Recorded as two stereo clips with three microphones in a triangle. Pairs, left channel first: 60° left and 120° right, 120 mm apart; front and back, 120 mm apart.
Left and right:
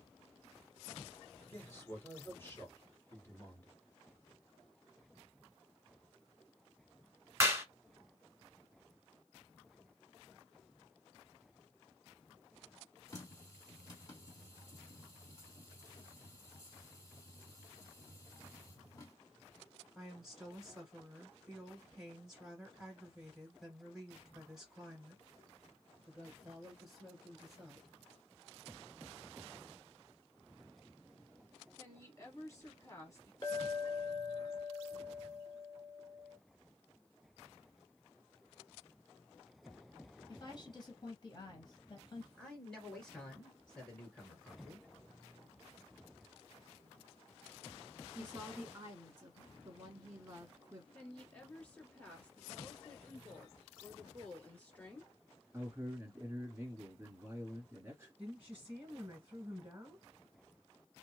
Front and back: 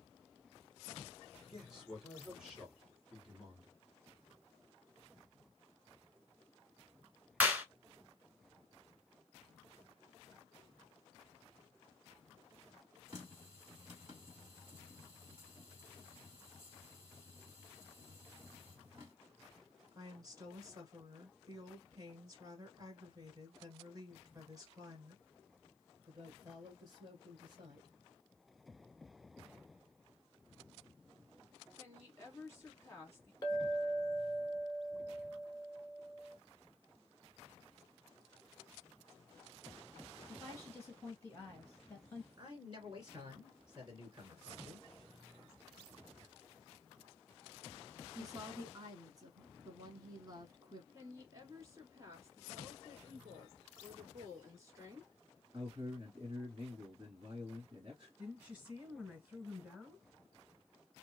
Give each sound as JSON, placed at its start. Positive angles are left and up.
{"t": 1.5, "sound": "a man speaking", "azimuth_deg": 100, "distance_m": 1.8}
{"t": 7.4, "sound": "a clap", "azimuth_deg": -125, "distance_m": 0.9}
{"t": 13.1, "sound": "a running tap", "azimuth_deg": 115, "distance_m": 1.8}
{"t": 19.9, "sound": "a woman speaking", "azimuth_deg": 160, "distance_m": 1.9}
{"t": 26.1, "sound": "a woman speaking", "azimuth_deg": 155, "distance_m": 1.9}
{"t": 31.8, "sound": "a woman speaking", "azimuth_deg": 40, "distance_m": 1.7}
{"t": 33.4, "sound": "a clink", "azimuth_deg": 35, "distance_m": 0.8}
{"t": 40.3, "sound": "a woman speaking", "azimuth_deg": 50, "distance_m": 1.6}
{"t": 42.4, "sound": "a man speaking", "azimuth_deg": 140, "distance_m": 2.0}
{"t": 48.1, "sound": "a woman speaking", "azimuth_deg": -170, "distance_m": 1.4}
{"t": 50.9, "sound": "a woman speaking", "azimuth_deg": 130, "distance_m": 1.6}
{"t": 55.5, "sound": "a man speaking", "azimuth_deg": -175, "distance_m": 1.4}
{"t": 58.2, "sound": "a woman speaking", "azimuth_deg": -110, "distance_m": 1.1}